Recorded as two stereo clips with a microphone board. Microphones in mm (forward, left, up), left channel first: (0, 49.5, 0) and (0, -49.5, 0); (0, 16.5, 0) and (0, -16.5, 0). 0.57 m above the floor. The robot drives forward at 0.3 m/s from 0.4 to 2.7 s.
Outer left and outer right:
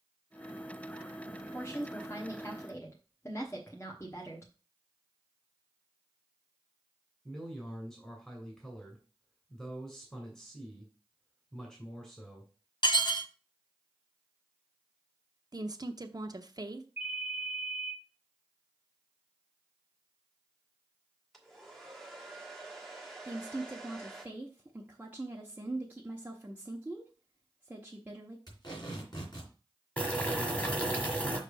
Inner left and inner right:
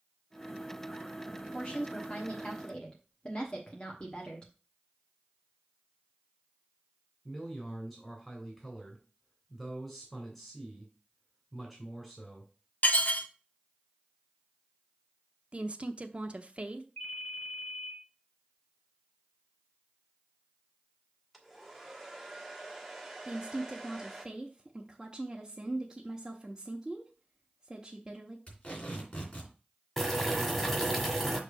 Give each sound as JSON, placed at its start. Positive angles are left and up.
{"t": 1.2, "sound": "a woman speaking", "side_deg": 25, "distance_m": 1.4}
{"t": 7.2, "sound": "a man speaking", "side_deg": 10, "distance_m": 2.0}
{"t": 12.8, "sound": "dishes clattering", "side_deg": 50, "distance_m": 0.7}
{"t": 15.5, "sound": "a woman speaking", "side_deg": -40, "distance_m": 0.8}
{"t": 17.0, "sound": "a ringtone", "side_deg": 70, "distance_m": 4.0}
{"t": 21.3, "sound": "a hair dryer", "side_deg": 0, "distance_m": 1.4}
{"t": 23.2, "sound": "a woman speaking", "side_deg": -20, "distance_m": 1.0}
{"t": 28.5, "sound": "tape being pulled", "side_deg": 45, "distance_m": 3.0}
{"t": 30.0, "sound": "boiling", "side_deg": 15, "distance_m": 1.6}